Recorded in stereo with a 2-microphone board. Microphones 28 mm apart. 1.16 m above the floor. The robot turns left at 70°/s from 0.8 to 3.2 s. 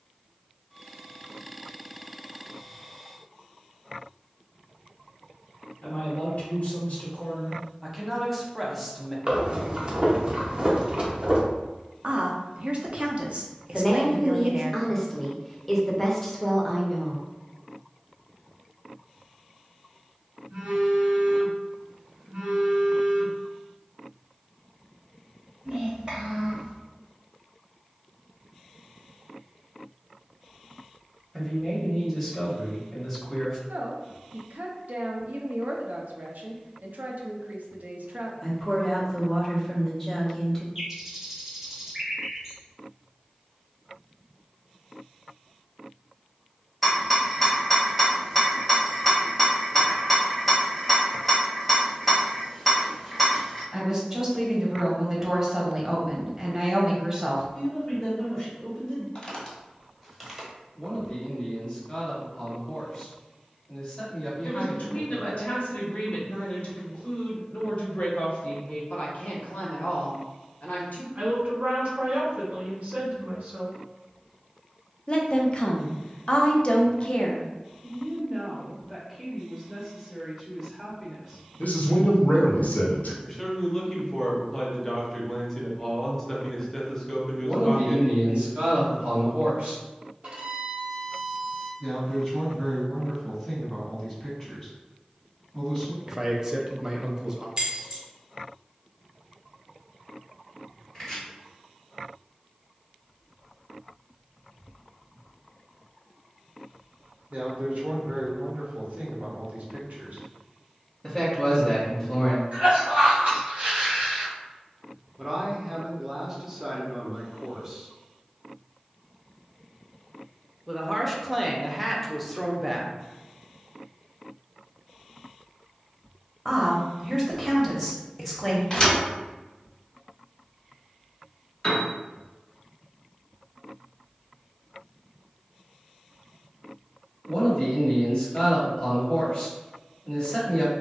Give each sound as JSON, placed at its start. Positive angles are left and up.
{"t": 5.8, "sound": "a man speaking", "side_deg": 45, "distance_m": 0.8}
{"t": 7.8, "sound": "a man speaking", "side_deg": 0, "distance_m": 0.7}
{"t": 9.3, "sound": "breathing", "side_deg": -35, "distance_m": 0.6}
{"t": 12.0, "sound": "a woman speaking", "side_deg": -45, "distance_m": 0.5}
{"t": 13.7, "sound": "a woman speaking", "side_deg": 10, "distance_m": 0.6}
{"t": 20.5, "sound": "a phone buzzing", "side_deg": -70, "distance_m": 1.1}
{"t": 25.6, "sound": "a child speaking", "side_deg": -35, "distance_m": 1.0}
{"t": 31.3, "sound": "a man speaking", "side_deg": -5, "distance_m": 1.3}
{"t": 33.7, "sound": "a woman speaking", "side_deg": -70, "distance_m": 0.5}
{"t": 38.4, "sound": "a woman speaking", "side_deg": 5, "distance_m": 1.0}
{"t": 40.8, "sound": "a bird", "side_deg": -15, "distance_m": 0.8}
{"t": 46.8, "sound": "a rattle", "side_deg": 0, "distance_m": 0.7}
{"t": 53.7, "sound": "a woman speaking", "side_deg": -20, "distance_m": 1.0}
{"t": 57.5, "sound": "a man speaking", "side_deg": 0, "distance_m": 1.2}
{"t": 59.1, "sound": "footsteps", "side_deg": 35, "distance_m": 1.3}
{"t": 60.8, "sound": "a man speaking", "side_deg": 25, "distance_m": 1.2}
{"t": 64.4, "sound": "a woman speaking", "side_deg": 50, "distance_m": 1.1}
{"t": 68.9, "sound": "a woman speaking", "side_deg": 60, "distance_m": 0.9}
{"t": 71.2, "sound": "a woman speaking", "side_deg": -65, "distance_m": 1.3}
{"t": 75.1, "sound": "a woman speaking", "side_deg": 35, "distance_m": 0.5}
{"t": 77.8, "sound": "a woman speaking", "side_deg": -5, "distance_m": 0.7}
{"t": 81.6, "sound": "a man speaking", "side_deg": 65, "distance_m": 0.7}
{"t": 83.2, "sound": "a man speaking", "side_deg": 10, "distance_m": 0.8}
{"t": 87.4, "sound": "a man speaking", "side_deg": -60, "distance_m": 1.2}
{"t": 90.2, "sound": "a violin", "side_deg": -50, "distance_m": 0.9}
{"t": 91.8, "sound": "a man speaking", "side_deg": 10, "distance_m": 1.5}
{"t": 96.1, "sound": "a man speaking", "side_deg": -25, "distance_m": 0.5}
{"t": 97.6, "sound": "keys jangling", "side_deg": -30, "distance_m": 0.8}
{"t": 100.9, "sound": "chopping", "side_deg": 10, "distance_m": 1.4}
{"t": 107.3, "sound": "a man speaking", "side_deg": -65, "distance_m": 0.9}
{"t": 111.0, "sound": "a man speaking", "side_deg": 10, "distance_m": 0.9}
{"t": 112.5, "sound": "a cough", "side_deg": -55, "distance_m": 0.9}
{"t": 115.2, "sound": "a man speaking", "side_deg": -15, "distance_m": 0.7}
{"t": 120.7, "sound": "a woman speaking", "side_deg": 0, "distance_m": 0.5}
{"t": 126.5, "sound": "a woman speaking", "side_deg": -5, "distance_m": 0.6}
{"t": 128.7, "sound": "a thud", "side_deg": 25, "distance_m": 1.3}
{"t": 131.6, "sound": "a piano", "side_deg": 25, "distance_m": 1.2}
{"t": 137.3, "sound": "a man speaking", "side_deg": 35, "distance_m": 1.2}